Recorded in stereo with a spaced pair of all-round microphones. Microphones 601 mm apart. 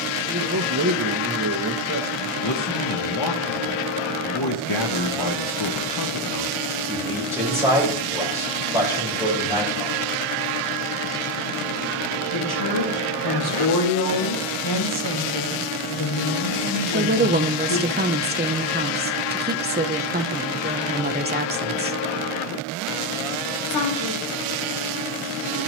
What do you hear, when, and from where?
0.3 s a man speaking: 30° right (ahead or behind), 0.6 m
2.4 s a man speaking: 45° left (ahead or behind), 0.8 m
6.9 s a man speaking: 5° right (ahead or behind), 4 m
12.3 s a woman speaking: 40° left (ahead or behind), 1.9 m
16.9 s a woman speaking: 20° right (ahead or behind), 0.6 m
23.7 s a woman speaking: 50° left (ahead or behind), 2 m